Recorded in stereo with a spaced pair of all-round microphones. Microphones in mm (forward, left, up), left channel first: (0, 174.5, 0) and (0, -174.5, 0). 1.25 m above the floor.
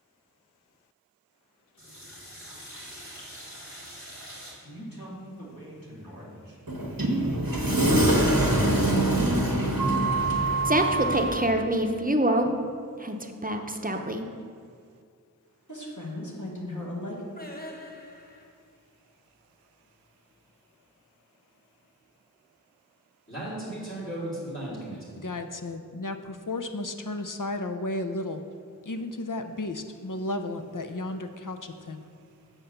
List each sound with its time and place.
1.8 s a running tap: 50° left (ahead or behind), 3 m
4.6 s a man speaking: 70° left (ahead or behind), 2.5 m
6.7 s a sliding door: 70° right (ahead or behind), 1.1 m
10.7 s a woman speaking: 25° right (ahead or behind), 0.5 m
15.7 s a woman speaking: 55° left (ahead or behind), 1.5 m
17.4 s singing: 25° left (ahead or behind), 0.7 m
23.3 s a man speaking: 35° left (ahead or behind), 3 m
25.2 s a woman speaking: 65° left (ahead or behind), 0.5 m